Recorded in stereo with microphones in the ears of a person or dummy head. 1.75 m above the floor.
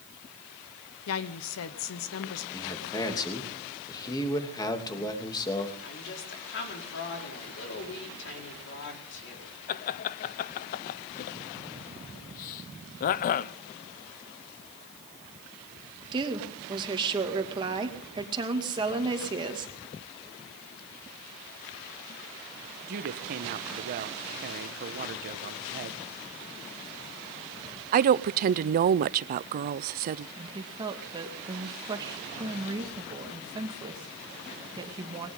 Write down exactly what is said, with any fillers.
Yeah, you said since numbers... I fancy that he would have to let himself... I'm just a common frog and a little wee tiny frog, too. Do, was her short reply, her tone sullen as his. Judith came out to the well, carrying her water jug on her head. I don't pretend to know much about girls, said... He felt that the question was unreasonable and senseless, yet he wanted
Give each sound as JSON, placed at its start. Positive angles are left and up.
{"t": 1.1, "sound": "a woman speaking", "side_deg": 70, "distance_m": 1.0}
{"t": 2.5, "sound": "a man speaking", "side_deg": 20, "distance_m": 3.0}
{"t": 5.8, "sound": "a woman speaking", "side_deg": 65, "distance_m": 4.5}
{"t": 9.7, "sound": "laughter", "side_deg": 45, "distance_m": 0.6}
{"t": 16.1, "sound": "a woman speaking", "side_deg": -25, "distance_m": 2.0}
{"t": 22.9, "sound": "a woman speaking", "side_deg": -40, "distance_m": 0.8}
{"t": 27.9, "sound": "a woman speaking", "side_deg": -50, "distance_m": 0.5}
{"t": 30.4, "sound": "a woman speaking", "side_deg": -25, "distance_m": 1.7}